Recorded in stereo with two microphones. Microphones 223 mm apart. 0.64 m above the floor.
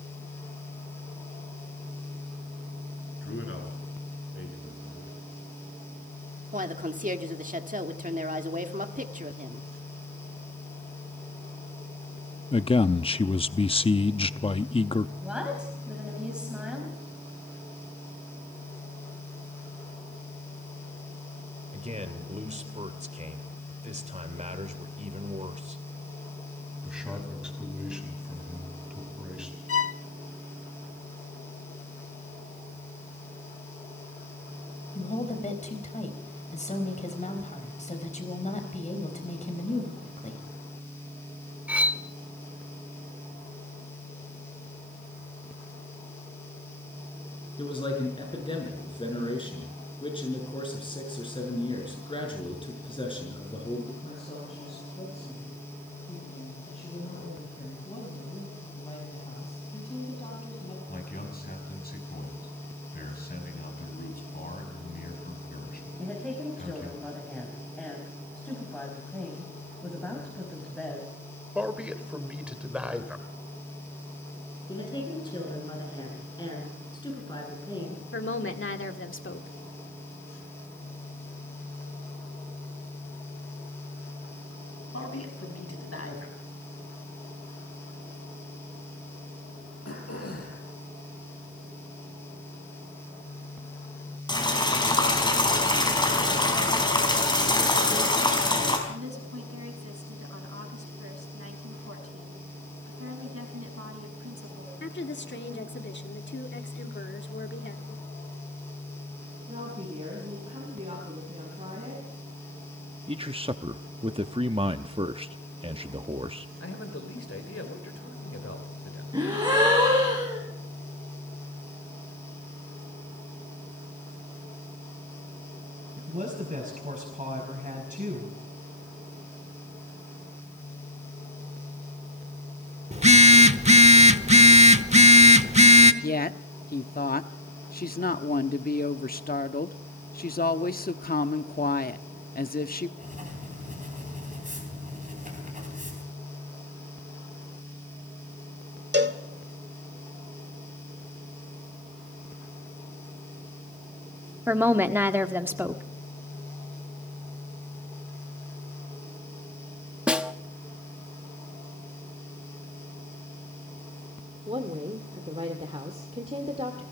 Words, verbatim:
Why, the concierges of the chateau would turn their eyes away from a picture of him. Again, she was besieged by eager... What? With an amused smile? Again, blue spurts came. This time matters were even worse. A sharp exclamation from him took Bryce. You hold the bed too tight, and so make his mouth hard, so that you will not be able to make him maneuver quickly. There was like an epidemic of veneration, which in the course of six or seven years gradually took possession of the whole... Like young saplings and coils, they are sending out their roots far and near from flourishing. They had taken the children by the hand, and, stupefied with pain, was about to put them to bed. Far be it from me to deny them. They had taken the children by the hand, and, stupefied with pain... For a moment, neither of them spoke. Far be it from me to deny them. After this strange exhibition, the two ex-emperors were beheaded. Now, dear, you come to the opera with me on Friday? Eat your supper with a free mind first, answered the horse. I haven't the least idea what you're talking about, madame. It was the best horse Paul ever had, too. Yet, he thought, she's not one to be overstartled. She's always so calm and quiet, as if she... For a moment, neither of them spoke. One wing, at the right of the house, contained the doctor.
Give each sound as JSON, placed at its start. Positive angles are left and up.
{"t": 3.2, "sound": "a man speaking", "side_deg": 60, "distance_m": 6.0}
{"t": 6.5, "sound": "a woman speaking", "side_deg": -35, "distance_m": 1.5}
{"t": 12.5, "sound": "a man speaking", "side_deg": 25, "distance_m": 0.5}
{"t": 15.2, "sound": "a woman speaking", "side_deg": -5, "distance_m": 5.0}
{"t": 21.7, "sound": "a man speaking", "side_deg": -30, "distance_m": 2.5}
{"t": 26.8, "sound": "a man speaking", "side_deg": -5, "distance_m": 5.5}
{"t": 29.7, "sound": "a violin", "side_deg": 70, "distance_m": 0.6}
{"t": 35.0, "sound": "a woman speaking", "side_deg": 30, "distance_m": 4.5}
{"t": 41.7, "sound": "cutlery clinking", "side_deg": -5, "distance_m": 1.3}
{"t": 47.6, "sound": "a man speaking", "side_deg": 20, "distance_m": 7.0}
{"t": 54.0, "sound": "a woman speaking", "side_deg": 25, "distance_m": 10.0}
{"t": 57.9, "sound": "a woman speaking", "side_deg": 25, "distance_m": 6.0}
{"t": 60.9, "sound": "a man speaking", "side_deg": 40, "distance_m": 6.0}
{"t": 66.0, "sound": "a woman speaking", "side_deg": 5, "distance_m": 4.5}
{"t": 71.5, "sound": "a man speaking", "side_deg": -5, "distance_m": 2.0}
{"t": 74.7, "sound": "a woman speaking", "side_deg": 20, "distance_m": 9.5}
{"t": 78.1, "sound": "a woman speaking", "side_deg": 60, "distance_m": 1.8}
{"t": 84.9, "sound": "a man speaking", "side_deg": 80, "distance_m": 5.5}
{"t": 89.8, "sound": "throat clearing", "side_deg": 85, "distance_m": 6.0}
{"t": 94.3, "sound": "boiling", "side_deg": 20, "distance_m": 5.0}
{"t": 98.9, "sound": "a woman speaking", "side_deg": -80, "distance_m": 5.0}
{"t": 104.8, "sound": "a woman speaking", "side_deg": 50, "distance_m": 1.7}
{"t": 109.5, "sound": "a woman speaking", "side_deg": -25, "distance_m": 5.0}
{"t": 113.1, "sound": "a man speaking", "side_deg": -25, "distance_m": 0.7}
{"t": 116.6, "sound": "a man speaking", "side_deg": 70, "distance_m": 3.0}
{"t": 119.1, "sound": "a gasp", "side_deg": -20, "distance_m": 7.0}
{"t": 126.0, "sound": "a man speaking", "side_deg": -30, "distance_m": 5.5}
{"t": 132.9, "sound": "a phone buzzing", "side_deg": -30, "distance_m": 0.9}
{"t": 136.0, "sound": "a woman speaking", "side_deg": 40, "distance_m": 0.9}
{"t": 143.0, "sound": "writing", "side_deg": -35, "distance_m": 4.5}
{"t": 148.9, "sound": "a cowbell", "side_deg": -45, "distance_m": 1.6}
{"t": 154.5, "sound": "a woman speaking", "side_deg": -10, "distance_m": 1.2}
{"t": 160.1, "sound": "a snare drum", "side_deg": -5, "distance_m": 1.0}
{"t": 164.5, "sound": "a woman speaking", "side_deg": -25, "distance_m": 1.5}